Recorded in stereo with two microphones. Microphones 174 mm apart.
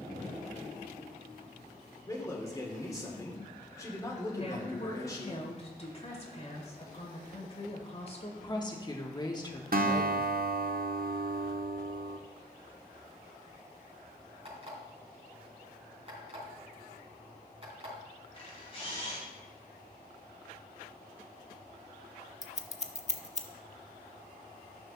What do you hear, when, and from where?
2.1 s a man speaking: 20° left (ahead or behind), 2 m
4.4 s a woman speaking: 40° left (ahead or behind), 2 m
8.4 s a woman speaking: 25° left (ahead or behind), 1.4 m
9.7 s a guitar: 65° right (ahead or behind), 0.7 m
14.4 s an alarm clock: 40° right (ahead or behind), 4 m
18.3 s a camera shutter: 35° left (ahead or behind), 4 m
22.4 s scissors: 45° left (ahead or behind), 0.7 m